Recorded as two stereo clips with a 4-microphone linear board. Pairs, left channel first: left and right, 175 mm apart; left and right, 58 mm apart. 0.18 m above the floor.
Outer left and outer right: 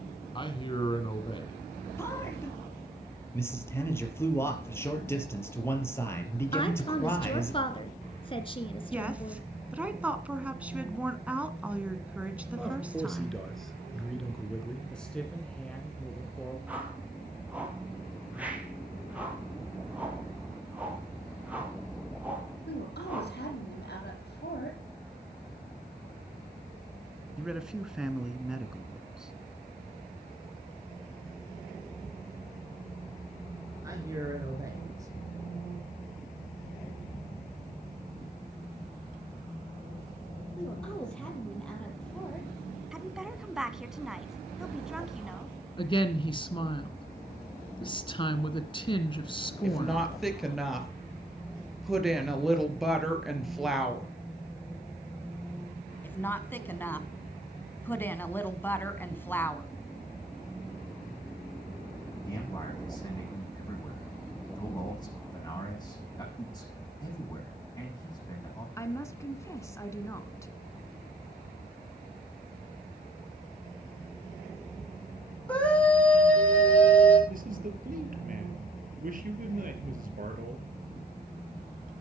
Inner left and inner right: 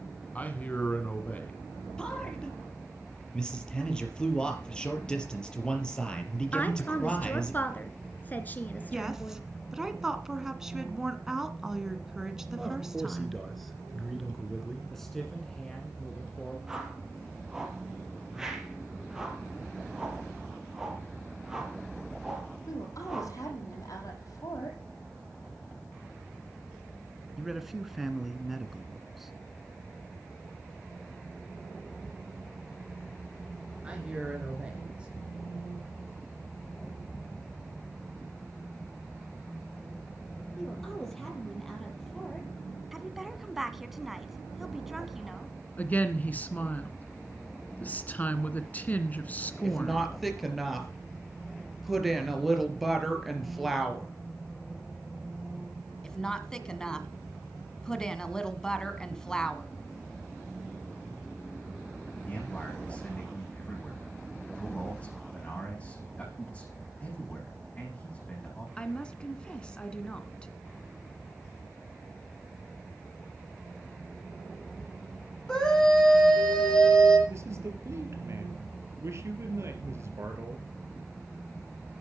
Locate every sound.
0.3 s a man speaking: 30° left (ahead or behind), 1.8 m
2.0 s a man speaking: 15° left (ahead or behind), 4 m
6.5 s a woman speaking: 30° left (ahead or behind), 2 m
8.9 s a woman speaking: 10° right (ahead or behind), 1.8 m
12.6 s a man speaking: centre (ahead or behind), 3 m
14.9 s a man speaking: 5° left (ahead or behind), 1.6 m
16.7 s a whoosh: 10° right (ahead or behind), 3 m
22.7 s a woman speaking: 70° left (ahead or behind), 6.5 m
27.4 s a man speaking: 5° right (ahead or behind), 1.8 m
33.8 s a man speaking: 20° right (ahead or behind), 3 m
40.6 s a woman speaking: 5° left (ahead or behind), 5.5 m
42.9 s a woman speaking: 5° right (ahead or behind), 1.4 m
45.8 s a woman speaking: 30° left (ahead or behind), 1.9 m
49.6 s a woman speaking: centre (ahead or behind), 3.5 m
56.0 s a woman speaking: 10° left (ahead or behind), 1.7 m
62.2 s a man speaking: 20° left (ahead or behind), 7.5 m
68.8 s a woman speaking: 15° left (ahead or behind), 1.9 m
75.5 s a scream: 5° left (ahead or behind), 7.5 m
77.3 s a man speaking: 55° right (ahead or behind), 3.5 m